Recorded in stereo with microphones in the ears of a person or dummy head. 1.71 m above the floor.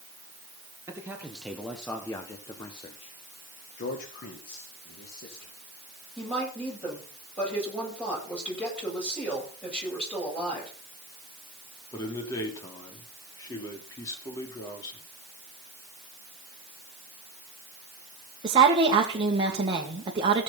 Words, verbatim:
At the captain's table, I saw the object of my search, George Prince and his sister. He might need them, but his one thought was to get to Lucille if she were still alive. But in the daytime, she lay peacefully drowsing. The Saturday afternoon matinee at the auditorium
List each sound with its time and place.
0.9 s a man speaking: 20° right (ahead or behind), 1.6 m; by 5.5 s 60° left (ahead or behind), 2.5 m
6.2 s a woman speaking: 5° left (ahead or behind), 9.5 m
11.9 s a man speaking: 20° left (ahead or behind), 3.5 m
18.4 s a woman speaking: 25° right (ahead or behind), 1.7 m